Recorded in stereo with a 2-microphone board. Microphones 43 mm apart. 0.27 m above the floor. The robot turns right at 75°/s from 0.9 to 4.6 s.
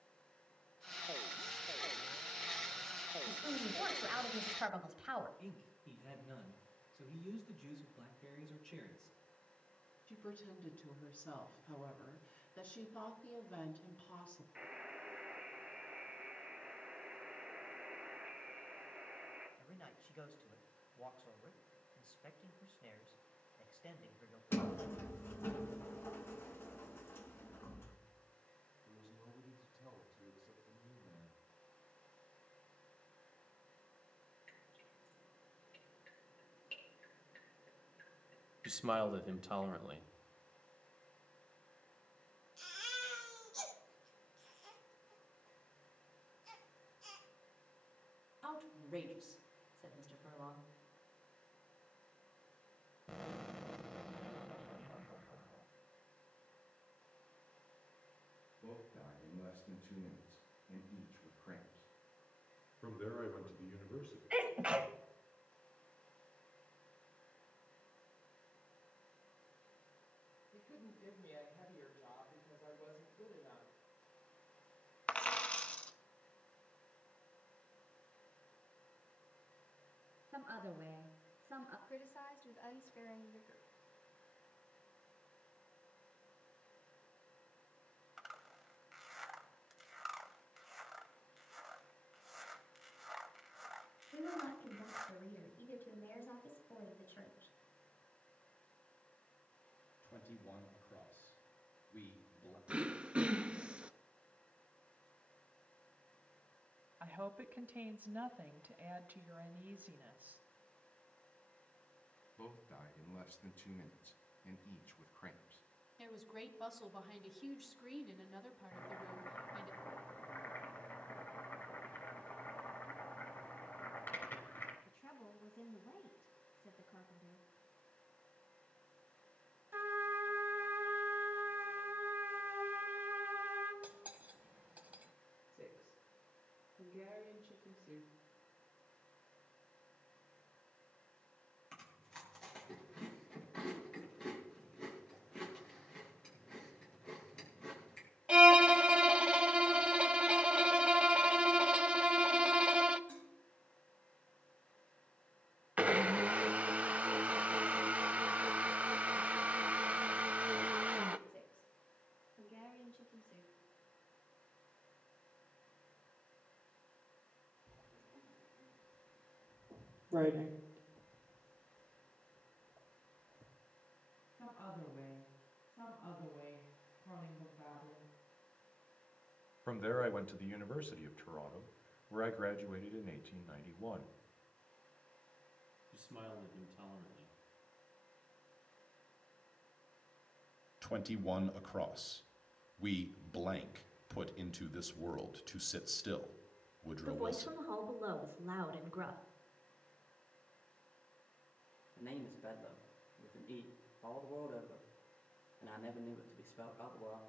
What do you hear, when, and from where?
3.3 s a woman speaking: 125° right, 1.6 m; by 5.3 s 25° right, 1.6 m
5.4 s a man speaking: 15° left (ahead or behind), 6 m
10.1 s a woman speaking: 35° left (ahead or behind), 3.5 m
14.6 s a buzzer: 15° right (ahead or behind), 5 m
19.6 s a man speaking: 30° left (ahead or behind), 1.6 m
24.5 s a sliding door: 70° left (ahead or behind), 1.5 m
28.9 s a man speaking: 10° left (ahead or behind), 8.5 m
34.5 s dripping: 20° left (ahead or behind), 7 m
38.6 s a man speaking: 20° right (ahead or behind), 0.9 m
42.6 s a baby crying: 10° left (ahead or behind), 5.5 m
48.4 s a woman speaking: 5° left (ahead or behind), 7 m
53.1 s an explosion: 10° left (ahead or behind), 0.7 m
58.6 s a man speaking: 50° left (ahead or behind), 8 m
62.8 s a man speaking: 35° left (ahead or behind), 3.5 m
64.3 s a sneeze: 30° right (ahead or behind), 1.7 m
70.5 s a woman speaking: 70° left (ahead or behind), 7 m
75.1 s a dropped coin: 35° left (ahead or behind), 0.8 m
80.3 s a woman speaking: 65° right (ahead or behind), 3.5 m
81.9 s a woman speaking: 55° left (ahead or behind), 1.5 m
88.2 s a zipper: 5° right (ahead or behind), 1.2 m
94.1 s a woman speaking: 65° left (ahead or behind), 4.5 m
100.0 s a man speaking: 70° left (ahead or behind), 5 m
102.7 s throat clearing: 25° right (ahead or behind), 0.7 m
107.0 s a woman speaking: 45° right (ahead or behind), 1.2 m
112.4 s a man speaking: 45° left (ahead or behind), 1.9 m
116.0 s a woman speaking: 5° left (ahead or behind), 2.0 m
118.7 s boiling: 65° left (ahead or behind), 3.5 m
124.8 s a woman speaking: 60° left (ahead or behind), 2 m
129.7 s a trumpet: 60° right (ahead or behind), 1.7 m
133.8 s cutlery clinking: 40° right (ahead or behind), 1.0 m
135.5 s a woman speaking: 5° right (ahead or behind), 4 m
141.7 s chewing: 20° left (ahead or behind), 5.5 m
148.3 s a violin: 25° right (ahead or behind), 0.8 m
153.1 s dishes clattering: 40° left (ahead or behind), 6.5 m
155.8 s a blender: 35° right (ahead or behind), 0.7 m
161.3 s a woman speaking: 35° left (ahead or behind), 5 m
167.7 s writing: 85° right, 2.5 m
174.4 s a woman speaking: 70° left (ahead or behind), 6 m
179.7 s a man speaking: 40° left (ahead or behind), 1.2 m
185.9 s a man speaking: 30° right (ahead or behind), 6 m
190.8 s a man speaking: 5° left (ahead or behind), 1.1 m
197.1 s a woman speaking: 65° right (ahead or behind), 2.5 m
202.0 s a man speaking: 65° left (ahead or behind), 4.5 m